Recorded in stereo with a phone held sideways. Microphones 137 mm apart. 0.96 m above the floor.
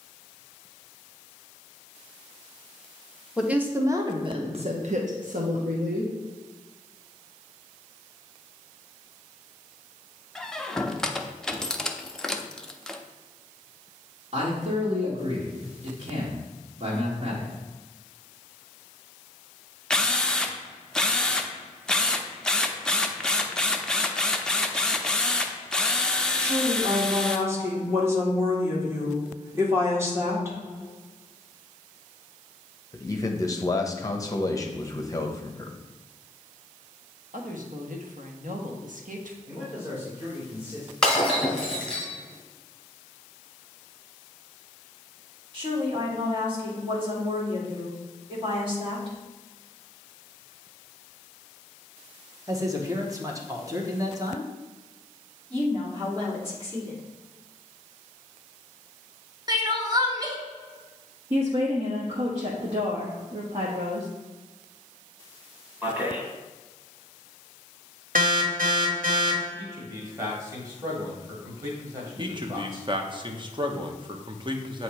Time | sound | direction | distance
3.4 | a woman speaking | 5° right (ahead or behind) | 1.0 m
10.3 | a squeak | 5° left (ahead or behind) | 0.5 m
14.3 | a man speaking | 55° right (ahead or behind) | 1.6 m
19.9 | a drill | 5° left (ahead or behind) | 0.5 m
26.4 | a woman speaking | 20° right (ahead or behind) | 2 m
32.9 | a man speaking | 25° left (ahead or behind) | 0.8 m
37.3 | a woman speaking | 75° right (ahead or behind) | 1.1 m
39.5 | a man speaking | 10° right (ahead or behind) | 2.5 m
41.0 | breaking glass | 5° left (ahead or behind) | 2 m
45.5 | a woman speaking | 35° right (ahead or behind) | 2.5 m
52.5 | a man speaking | 25° right (ahead or behind) | 0.9 m
55.5 | a woman speaking | 25° right (ahead or behind) | 2.5 m
59.5 | crying | 30° right (ahead or behind) | 0.9 m
61.3 | a woman speaking | 45° right (ahead or behind) | 1.1 m
65.8 | a man speaking | 15° right (ahead or behind) | 1.4 m
68.2 | an alarm | 80° right | 1.9 m
69.5 | a man speaking | 25° right (ahead or behind) | 1.5 m
72.2 | a man speaking | 35° right (ahead or behind) | 0.7 m